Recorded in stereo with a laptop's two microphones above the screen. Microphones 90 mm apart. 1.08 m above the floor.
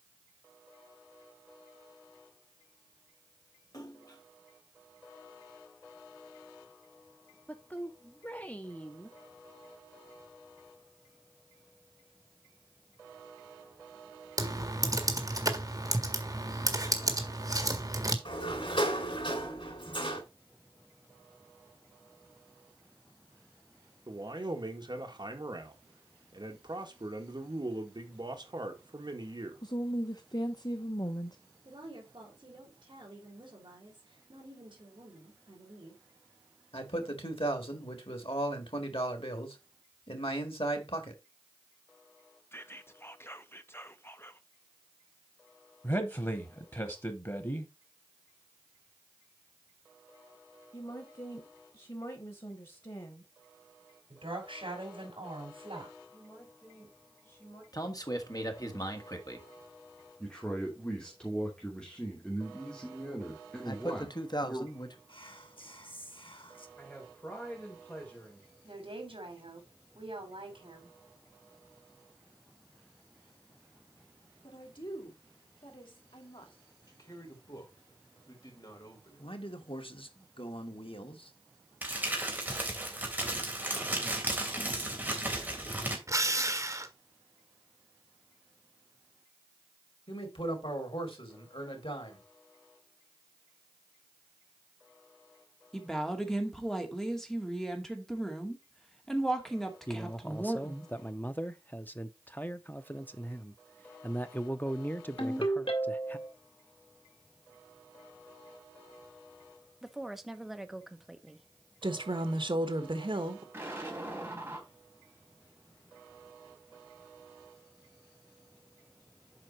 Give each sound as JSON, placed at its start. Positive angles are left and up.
{"t": 3.7, "sound": "a splash", "side_deg": 45, "distance_m": 3.0}
{"t": 7.5, "sound": "a woman speaking", "side_deg": 15, "distance_m": 0.8}
{"t": 14.4, "sound": "typing on a keyboard", "side_deg": -40, "distance_m": 1.7}
{"t": 18.2, "sound": "a sliding door", "side_deg": 75, "distance_m": 3.0}
{"t": 24.1, "sound": "a man speaking", "side_deg": -55, "distance_m": 1.7}
{"t": 29.6, "sound": "a woman speaking", "side_deg": 50, "distance_m": 0.7}
{"t": 31.6, "sound": "a woman speaking", "side_deg": -60, "distance_m": 3.5}
{"t": 36.7, "sound": "a man speaking", "side_deg": 85, "distance_m": 1.6}
{"t": 42.5, "sound": "whispering", "side_deg": 25, "distance_m": 0.9}
{"t": 45.8, "sound": "a man speaking", "side_deg": 35, "distance_m": 0.9}
{"t": 50.7, "sound": "a woman speaking", "side_deg": 50, "distance_m": 1.1}
{"t": 54.1, "sound": "a woman speaking", "side_deg": -70, "distance_m": 4.0}
{"t": 56.1, "sound": "a woman speaking", "side_deg": 30, "distance_m": 4.5}
{"t": 57.7, "sound": "a man speaking", "side_deg": 45, "distance_m": 1.9}
{"t": 60.2, "sound": "a man speaking", "side_deg": 10, "distance_m": 3.0}
{"t": 63.6, "sound": "a man speaking", "side_deg": 55, "distance_m": 1.1}
{"t": 65.1, "sound": "whispering", "side_deg": 70, "distance_m": 1.2}
{"t": 66.8, "sound": "a man speaking", "side_deg": 20, "distance_m": 3.5}
{"t": 68.7, "sound": "a woman speaking", "side_deg": -75, "distance_m": 3.0}
{"t": 74.4, "sound": "a woman speaking", "side_deg": 65, "distance_m": 2.5}
{"t": 76.9, "sound": "a man speaking", "side_deg": 45, "distance_m": 3.5}
{"t": 79.2, "sound": "a man speaking", "side_deg": 75, "distance_m": 1.4}
{"t": 81.8, "sound": "crumpling", "side_deg": -20, "distance_m": 3.0}
{"t": 86.1, "sound": "a drill", "side_deg": -35, "distance_m": 0.8}
{"t": 90.1, "sound": "a man speaking", "side_deg": 85, "distance_m": 2.5}
{"t": 95.7, "sound": "a woman speaking", "side_deg": 5, "distance_m": 2.0}
{"t": 99.9, "sound": "a man speaking", "side_deg": 20, "distance_m": 0.5}
{"t": 105.2, "sound": "a ringtone", "side_deg": 80, "distance_m": 1.9}
{"t": 109.8, "sound": "a woman speaking", "side_deg": 0, "distance_m": 1.1}
{"t": 111.8, "sound": "a woman speaking", "side_deg": -65, "distance_m": 1.4}
{"t": 113.5, "sound": "an explosion", "side_deg": -25, "distance_m": 4.0}